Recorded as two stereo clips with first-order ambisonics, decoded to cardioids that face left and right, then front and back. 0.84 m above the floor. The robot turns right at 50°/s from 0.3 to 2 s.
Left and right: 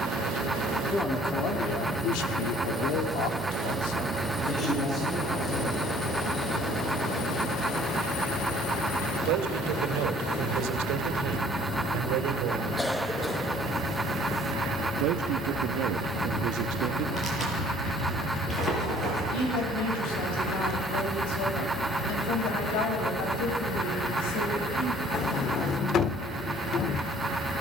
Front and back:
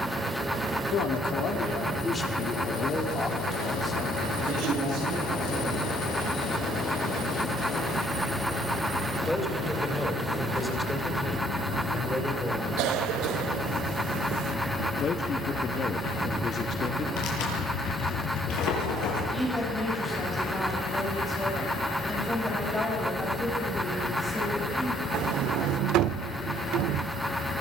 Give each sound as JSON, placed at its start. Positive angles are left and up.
{"t": 0.9, "sound": "a man speaking", "azimuth_deg": 20, "distance_m": 2.0}
{"t": 4.4, "sound": "a man speaking", "azimuth_deg": 135, "distance_m": 8.0}
{"t": 9.2, "sound": "a man speaking", "azimuth_deg": -85, "distance_m": 2.5}
{"t": 12.8, "sound": "a cough", "azimuth_deg": 175, "distance_m": 0.8}
{"t": 15.0, "sound": "a man speaking", "azimuth_deg": -60, "distance_m": 0.9}
{"t": 17.2, "sound": "tearing paper", "azimuth_deg": 20, "distance_m": 6.5}
{"t": 19.3, "sound": "a woman speaking", "azimuth_deg": 80, "distance_m": 5.0}
{"t": 25.1, "sound": "a sliding door", "azimuth_deg": 145, "distance_m": 0.8}